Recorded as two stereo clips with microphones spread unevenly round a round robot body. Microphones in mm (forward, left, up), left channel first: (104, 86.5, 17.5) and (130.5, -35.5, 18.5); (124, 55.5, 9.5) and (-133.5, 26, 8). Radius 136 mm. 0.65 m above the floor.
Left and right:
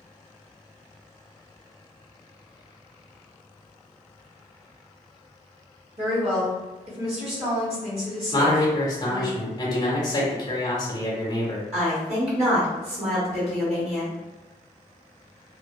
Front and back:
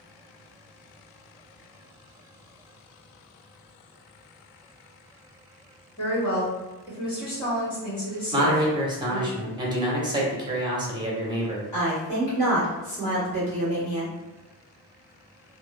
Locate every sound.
6.0 s a woman speaking: 60° right, 1.4 m
8.3 s a man speaking: 130° left, 0.7 m
11.7 s a woman speaking: 70° right, 1.6 m